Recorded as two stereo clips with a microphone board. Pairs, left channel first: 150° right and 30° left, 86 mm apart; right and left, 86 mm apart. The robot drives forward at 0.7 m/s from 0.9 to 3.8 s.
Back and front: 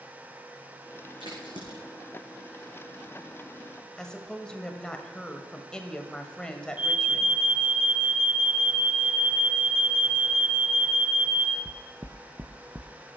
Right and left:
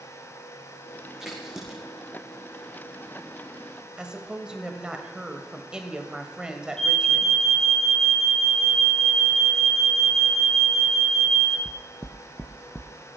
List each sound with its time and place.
1.2 s a crack: 5° left, 5.5 m
4.0 s a woman speaking: 150° left, 1.4 m
6.8 s an alarm: 170° right, 1.7 m
11.7 s knocking: 25° left, 0.6 m